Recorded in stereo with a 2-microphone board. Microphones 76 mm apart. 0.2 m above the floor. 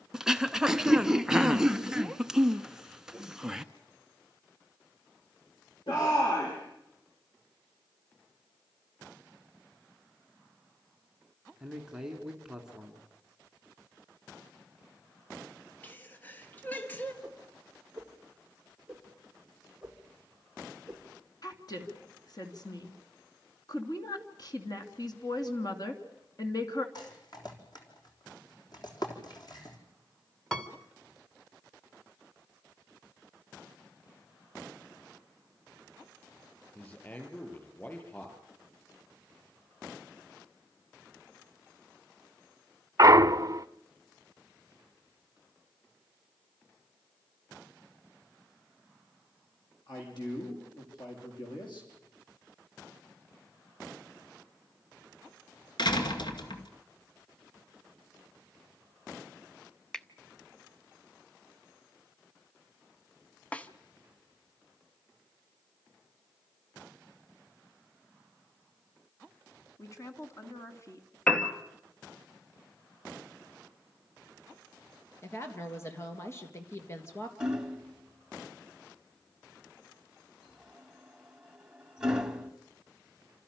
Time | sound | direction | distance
0.1 | throat clearing | 5° right (ahead or behind) | 0.7 m
5.9 | a shout | 70° left (ahead or behind) | 9 m
11.6 | a man speaking | 5° right (ahead or behind) | 2.5 m
15.8 | a sneeze | 20° left (ahead or behind) | 4 m
17.2 | a whoosh | 10° right (ahead or behind) | 5 m
21.4 | a woman speaking | 55° left (ahead or behind) | 3 m
26.9 | a rattle | 55° left (ahead or behind) | 3.5 m
30.5 | a piano | 10° left (ahead or behind) | 1.6 m
36.8 | a man speaking | 25° left (ahead or behind) | 6.5 m
43.0 | a clunk | 45° right (ahead or behind) | 0.6 m
49.9 | a man speaking | 70° left (ahead or behind) | 9 m
55.8 | a door slam | 65° left (ahead or behind) | 2 m
59.9 | a finger snap | 10° left (ahead or behind) | 0.8 m
63.5 | a snare drum | 15° left (ahead or behind) | 1.0 m
69.8 | a woman speaking | 40° left (ahead or behind) | 2 m
71.3 | a piano | 10° left (ahead or behind) | 2.5 m
75.2 | a woman speaking | 35° left (ahead or behind) | 3 m
77.4 | hammering | 10° right (ahead or behind) | 1.3 m